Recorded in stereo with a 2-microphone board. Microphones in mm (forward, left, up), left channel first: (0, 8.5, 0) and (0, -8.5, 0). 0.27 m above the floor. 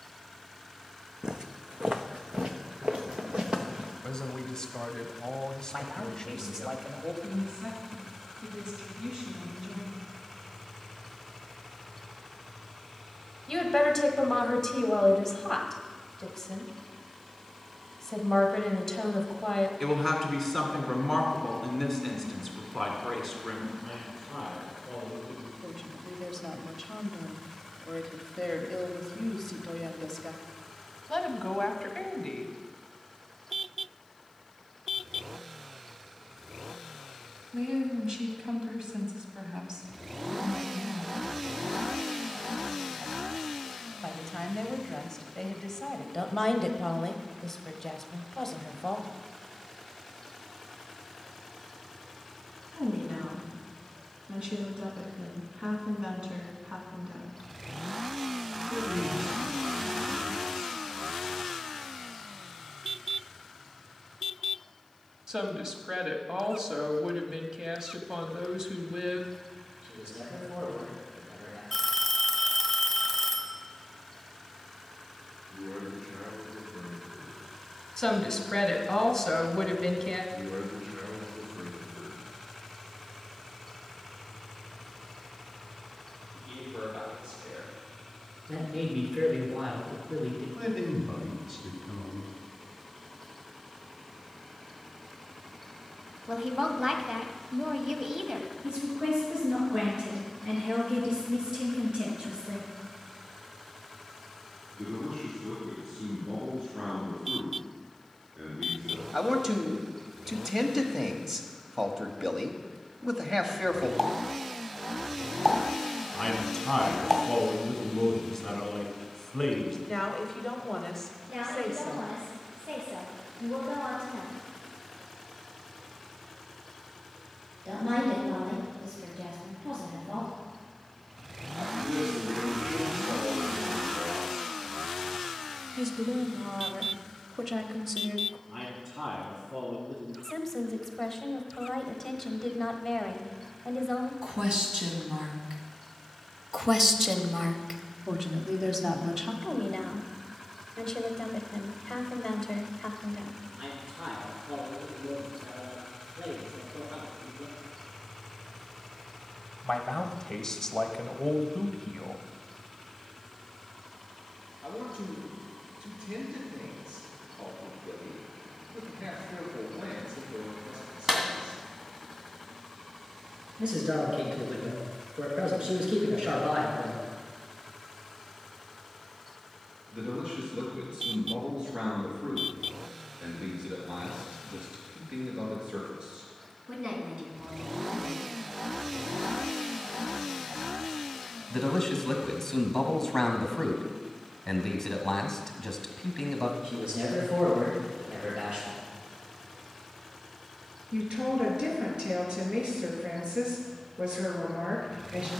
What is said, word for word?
Present, we discarded all his By our case is like an open effect to distribution and journey. You had better take Mama her tea while it is hot, Dixon, said Margaret in a tone of quiet. It will have to be something remarkable in this instance, replied Grace grimly. Fortunately, there's not much harm done, or it had fared ill with you, Citoyen Lescaut. Let him go after Andy. Later than she'd come to her senses, perhaps. By the time they were dressed, they had decided. Don't mind it, Polly, whispered Jasmine. Wasn't her fault. Only now. And she looked up at him, half inventor, half in doubt. Some discredit also would have been cast upon those who live. She was never forward. You are the child of the first. Some discredit also would have been cast. You are the child of the first. He gave her about despair. That made me fairly wild. It really did. Let him bites to come. Well, he won't like that, nor you either. His request was not granted, and Helge dismissed him contemptuously. The delicious liquid soon bubbles round the fruit, and leaves it. I weren't too, too tend to things, faltered Billy, with a half-fearful. I'm tired of following little motives that are like flames. Now, if you don't want us, now, say if you so. Don't want us, say so, and we'll go on tonight. Don't mind it, Molly, whispered Jasmine. Wasn't her fault. His balloon, however, which I considered. I am tired of following little. Simpson's expression of polite attention did not vary, and his own. Question mark. Question mark. Fortunately, there's not much harm. Tell me now. And she looked up at him, half inventor, half in doubt. I am tired of following little flames. My mouth tastes like an old boot heel. I want to, to tend to things, faltered Billy, with a half-fearful glance at the present. Missus Darrell came to the window. For at present, she was keeping a sharp eye on her. The delicious liquid soon bubbles round the fruit, and leaves it at last just peeping above its surface. Good night, my dear boy. The delicious liquid soon bubbles round the fruit, and leaves it at last just peeping above. She was never forward, never bashful. You told a different tale to me, Sir Francis, was her remark, as she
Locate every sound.
1.2 s footsteps: 45° right (ahead or behind), 0.7 m; by 3.9 s 75° right (ahead or behind), 2.0 m
4.0 s a man speaking: 25° left (ahead or behind), 1.0 m
5.7 s a man speaking: 30° right (ahead or behind), 1.3 m
7.2 s a woman speaking: 45° right (ahead or behind), 3 m
13.5 s a woman speaking: 20° left (ahead or behind), 1.2 m
19.8 s a woman speaking: 10° right (ahead or behind), 2.5 m
23.8 s a man speaking: 15° right (ahead or behind), 3 m
25.6 s a woman speaking: 5° right (ahead or behind), 0.9 m
31.1 s a woman speaking: 15° left (ahead or behind), 1.4 m
37.5 s a woman speaking: 50° right (ahead or behind), 1.8 m
44.0 s a woman speaking: 25° left (ahead or behind), 1.0 m
46.1 s a woman speaking: 20° left (ahead or behind), 0.9 m
52.7 s a woman speaking: 60° right (ahead or behind), 2.5 m
58.7 s a man speaking: 45° right (ahead or behind), 4.5 m
65.3 s a woman speaking: 40° right (ahead or behind), 1.3 m
69.8 s a man speaking: 60° right (ahead or behind), 6 m
71.7 s a phone ringing: 10° right (ahead or behind), 1.1 m
75.5 s a man speaking: 30° right (ahead or behind), 4.5 m
78.0 s a woman speaking: 20° left (ahead or behind), 1.3 m
80.3 s a man speaking: 30° right (ahead or behind), 3 m
86.3 s a man speaking: 65° right (ahead or behind), 5.5 m
88.5 s a man speaking: 25° right (ahead or behind), 3 m
90.5 s a man speaking: 15° right (ahead or behind), 2.5 m
96.3 s a woman speaking: 40° right (ahead or behind), 1.3 m
98.6 s a woman speaking: 75° right (ahead or behind), 4.5 m
104.7 s a man speaking: 40° right (ahead or behind), 3.5 m
109.1 s a man speaking: 25° right (ahead or behind), 1.2 m
114.0 s a pop: 5° right (ahead or behind), 2 m
116.1 s a man speaking: 5° left (ahead or behind), 2 m
119.9 s a woman speaking: 15° left (ahead or behind), 0.9 m
121.3 s a woman speaking: 80° right, 5 m
127.7 s a woman speaking: 50° right (ahead or behind), 4.5 m
131.6 s a man speaking: 45° right (ahead or behind), 4.5 m
135.8 s a woman speaking: 15° right (ahead or behind), 0.9 m
138.5 s a man speaking: 25° right (ahead or behind), 2 m
140.2 s a woman speaking: 15° left (ahead or behind), 1.3 m
144.2 s a woman speaking: 55° right (ahead or behind), 2 m
146.5 s a woman speaking: 25° right (ahead or behind), 0.9 m
148.1 s a woman speaking: 15° right (ahead or behind), 1.3 m
149.4 s a woman speaking: 20° left (ahead or behind), 1.0 m
153.5 s a man speaking: 70° right (ahead or behind), 4.5 m
159.6 s a man speaking: 20° left (ahead or behind), 1.1 m
164.6 s a man speaking: 65° right (ahead or behind), 5 m
171.1 s a clap: 30° right (ahead or behind), 2.0 m
173.6 s a man speaking: 70° right (ahead or behind), 3.5 m
179.9 s a man speaking: 65° right (ahead or behind), 4.5 m
186.7 s a woman speaking: 55° right (ahead or behind), 3 m
191.5 s a man speaking: 20° left (ahead or behind), 1.4 m
196.6 s a man speaking: 70° right (ahead or behind), 5 m
200.9 s a woman speaking: 65° right (ahead or behind), 4 m